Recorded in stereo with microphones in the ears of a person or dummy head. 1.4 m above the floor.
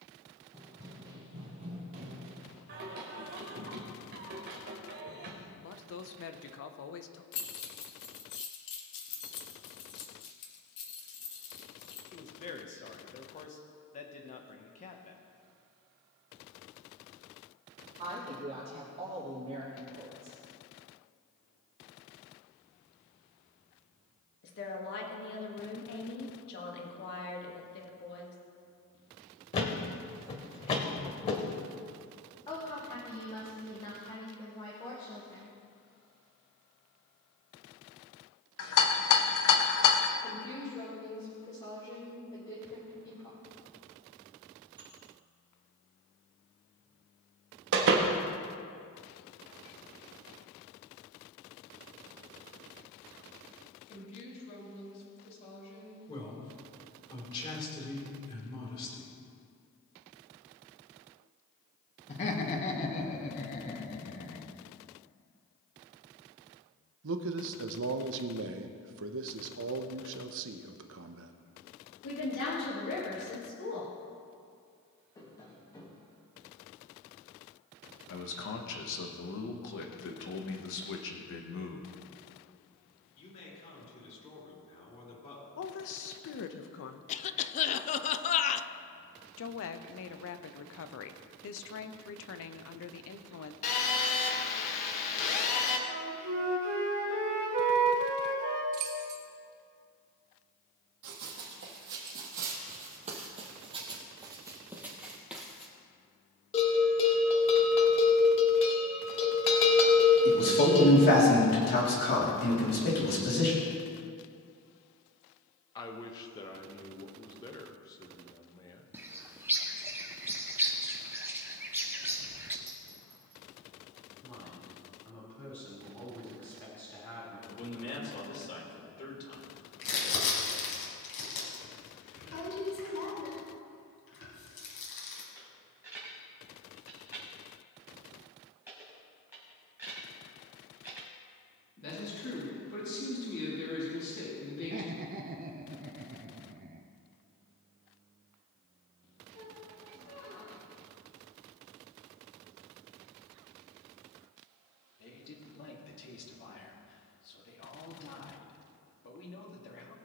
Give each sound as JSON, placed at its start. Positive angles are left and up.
{"t": 0.5, "sound": "running footsteps", "side_deg": -5, "distance_m": 1.6}
{"t": 2.7, "sound": "singing", "side_deg": -40, "distance_m": 1.4}
{"t": 5.6, "sound": "a man speaking", "side_deg": 65, "distance_m": 0.8}
{"t": 7.3, "sound": "keys jangling", "side_deg": 60, "distance_m": 1.6}
{"t": 12.1, "sound": "a man speaking", "side_deg": 35, "distance_m": 1.2}
{"t": 18.0, "sound": "a woman speaking", "side_deg": -30, "distance_m": 3.0}
{"t": 24.4, "sound": "a woman speaking", "side_deg": 55, "distance_m": 1.7}
{"t": 29.5, "sound": "a thud", "side_deg": 30, "distance_m": 1.5}
{"t": 32.5, "sound": "a woman speaking", "side_deg": 20, "distance_m": 1.7}
{"t": 38.6, "sound": "a rattle", "side_deg": 70, "distance_m": 1.0}
{"t": 40.2, "sound": "a woman speaking", "side_deg": 15, "distance_m": 3.5}
{"t": 44.8, "sound": "dishes clattering", "side_deg": -20, "distance_m": 3.0}
{"t": 47.7, "sound": "a door slam", "side_deg": -55, "distance_m": 1.1}
{"t": 53.9, "sound": "a woman speaking", "side_deg": 40, "distance_m": 5.0}
{"t": 56.1, "sound": "a man speaking", "side_deg": 25, "distance_m": 3.5}
{"t": 62.1, "sound": "laughter", "side_deg": 35, "distance_m": 1.7}
{"t": 67.0, "sound": "a man speaking", "side_deg": -70, "distance_m": 0.9}
{"t": 72.0, "sound": "a woman speaking", "side_deg": 75, "distance_m": 3.5}
{"t": 75.2, "sound": "tapping", "side_deg": 15, "distance_m": 1.8}
{"t": 78.1, "sound": "a man speaking", "side_deg": 65, "distance_m": 1.3}
{"t": 83.2, "sound": "a man speaking", "side_deg": 35, "distance_m": 4.0}
{"t": 85.5, "sound": "a woman speaking", "side_deg": 65, "distance_m": 1.0}
{"t": 87.1, "sound": "a cough", "side_deg": 35, "distance_m": 0.6}
{"t": 89.4, "sound": "a woman speaking", "side_deg": 60, "distance_m": 0.7}
{"t": 93.6, "sound": "a phone buzzing", "side_deg": 35, "distance_m": 1.6}
{"t": 95.9, "sound": "a flute", "side_deg": -40, "distance_m": 3.0}
{"t": 98.7, "sound": "keys jangling", "side_deg": -50, "distance_m": 2.5}
{"t": 101.0, "sound": "running footsteps", "side_deg": -60, "distance_m": 3.0}
{"t": 106.5, "sound": "a bell", "side_deg": 30, "distance_m": 1.6}
{"t": 110.2, "sound": "a man speaking", "side_deg": 50, "distance_m": 3.0}
{"t": 115.8, "sound": "a man speaking", "side_deg": 20, "distance_m": 1.3}
{"t": 118.9, "sound": "a bird", "side_deg": -10, "distance_m": 0.6}
{"t": 122.7, "sound": "a clink", "side_deg": -25, "distance_m": 3.0}
{"t": 124.2, "sound": "a woman speaking", "side_deg": 10, "distance_m": 4.5}
{"t": 127.5, "sound": "a man speaking", "side_deg": 45, "distance_m": 4.0}
{"t": 129.8, "sound": "crumpling", "side_deg": 65, "distance_m": 3.0}
{"t": 135.3, "sound": "a dropped coin", "side_deg": -10, "distance_m": 3.0}
{"t": 141.8, "sound": "a man speaking", "side_deg": 45, "distance_m": 3.0}
{"t": 144.6, "sound": "laughter", "side_deg": -45, "distance_m": 0.6}
{"t": 149.3, "sound": "a squeak", "side_deg": 45, "distance_m": 2.5}
{"t": 155.0, "sound": "a man speaking", "side_deg": 55, "distance_m": 2.5}